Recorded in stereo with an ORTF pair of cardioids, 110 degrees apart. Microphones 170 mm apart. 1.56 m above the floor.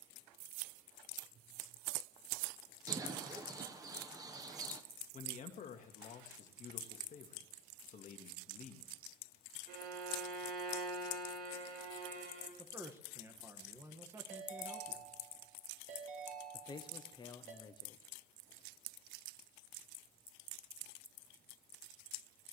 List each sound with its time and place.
2.9 s a bird: 20° right, 1.2 m
5.1 s a man speaking: 50° left, 1.7 m
9.7 s a violin: 65° right, 5 m
12.6 s a man speaking: 15° right, 1.8 m
14.3 s a ringtone: 55° right, 3.5 m
16.5 s a man speaking: 25° left, 0.8 m